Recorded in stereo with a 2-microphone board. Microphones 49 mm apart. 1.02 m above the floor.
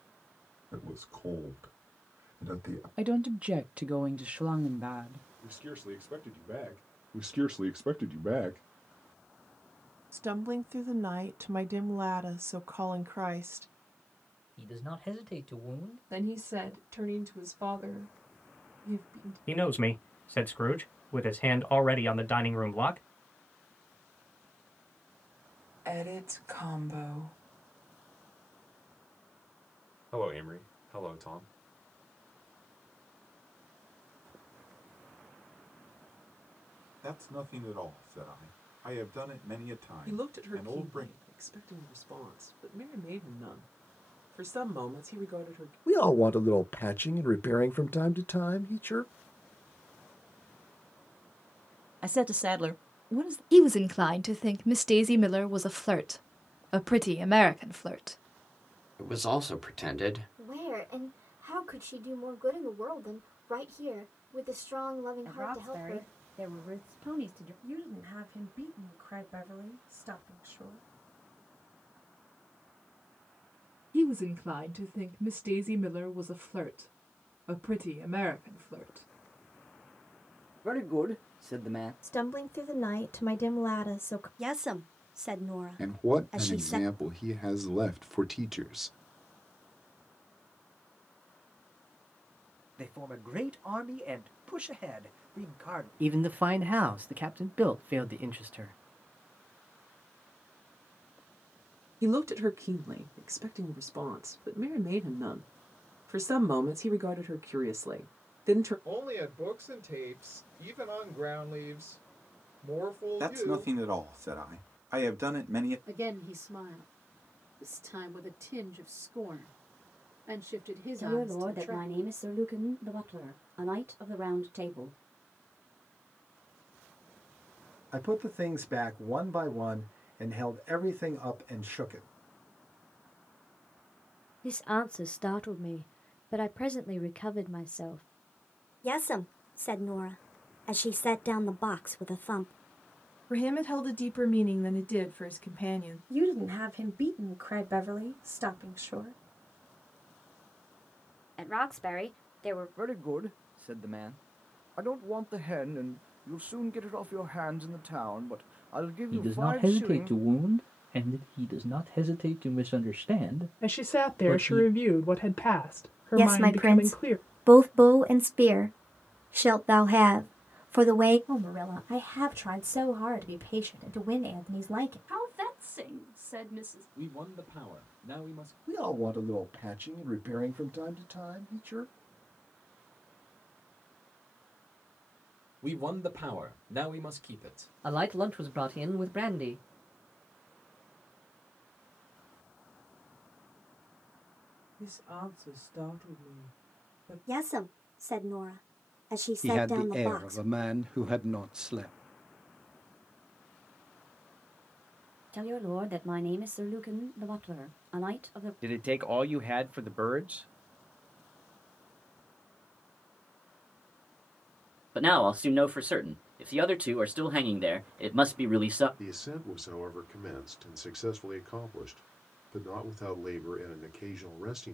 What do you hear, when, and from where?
0.7 s a man speaking: 70° right (ahead or behind), 2 m
3.0 s a woman speaking: 25° right (ahead or behind), 0.5 m
5.4 s a man speaking: 35° right (ahead or behind), 1.2 m
7.1 s a man speaking: 25° right (ahead or behind), 0.5 m
10.1 s a woman speaking: 55° right (ahead or behind), 0.6 m
14.6 s a man speaking: 5° left (ahead or behind), 1.2 m
16.1 s a woman speaking: 70° right (ahead or behind), 2.5 m
19.5 s a man speaking: 35° left (ahead or behind), 1.0 m
25.9 s a woman speaking: 70° right (ahead or behind), 2 m
30.1 s a man speaking: centre (ahead or behind), 1.1 m
37.0 s a man speaking: 70° right (ahead or behind), 2.5 m
40.1 s a woman speaking: 60° right (ahead or behind), 1.5 m
45.9 s a man speaking: 45° left (ahead or behind), 0.5 m
52.0 s a woman speaking: 30° right (ahead or behind), 0.5 m
53.5 s a woman speaking: 5° right (ahead or behind), 0.5 m
59.0 s a man speaking: centre (ahead or behind), 0.9 m
60.4 s a woman speaking: 80° right, 2 m
65.2 s a woman speaking: 40° right (ahead or behind), 0.7 m
67.6 s a woman speaking: 65° right (ahead or behind), 2.5 m
73.9 s a woman speaking: 50° right (ahead or behind), 1.7 m
80.7 s a man speaking: 10° right (ahead or behind), 0.8 m
82.0 s a woman speaking: 45° left (ahead or behind), 0.6 m
84.4 s a woman speaking: 15° right (ahead or behind), 0.6 m
85.8 s a man speaking: 5° right (ahead or behind), 0.8 m
92.8 s a man speaking: 25° right (ahead or behind), 0.8 m
96.0 s a man speaking: 35° right (ahead or behind), 0.7 m
102.0 s a woman speaking: 75° right (ahead or behind), 1.2 m
108.8 s a woman speaking: 65° right (ahead or behind), 2 m
113.2 s a man speaking: 65° right (ahead or behind), 1.2 m
115.9 s a woman speaking: 70° right (ahead or behind), 1.7 m
121.0 s a woman speaking: 55° right (ahead or behind), 1.2 m
127.9 s a man speaking: 50° right (ahead or behind), 1.5 m
134.4 s a woman speaking: 20° left (ahead or behind), 0.5 m
138.8 s a woman speaking: 35° left (ahead or behind), 0.6 m
143.3 s a woman speaking: 35° left (ahead or behind), 0.9 m
146.1 s a woman speaking: 60° right (ahead or behind), 1.5 m
151.4 s a woman speaking: 10° left (ahead or behind), 0.8 m
152.8 s a man speaking: 30° right (ahead or behind), 0.6 m
159.1 s a man speaking: 40° right (ahead or behind), 0.5 m
163.6 s a woman speaking: 35° left (ahead or behind), 0.6 m
166.2 s a woman speaking: 45° right (ahead or behind), 0.9 m
171.3 s a woman speaking: 60° right (ahead or behind), 2.5 m
175.1 s a woman speaking: 40° right (ahead or behind), 1.3 m
176.9 s a man speaking: 65° right (ahead or behind), 1.9 m
178.7 s a man speaking: 40° right (ahead or behind), 1.3 m
185.6 s a man speaking: 65° right (ahead or behind), 1.6 m
187.8 s a man speaking: 30° right (ahead or behind), 0.6 m
194.8 s a woman speaking: 70° right (ahead or behind), 1.9 m
197.3 s a woman speaking: 75° right (ahead or behind), 1.2 m
199.4 s a man speaking: 15° right (ahead or behind), 0.5 m
205.3 s a woman speaking: 35° right (ahead or behind), 1.0 m
208.6 s a man speaking: 30° right (ahead or behind), 0.6 m
214.9 s a man speaking: 25° right (ahead or behind), 1.0 m
219.0 s a man speaking: 10° right (ahead or behind), 0.9 m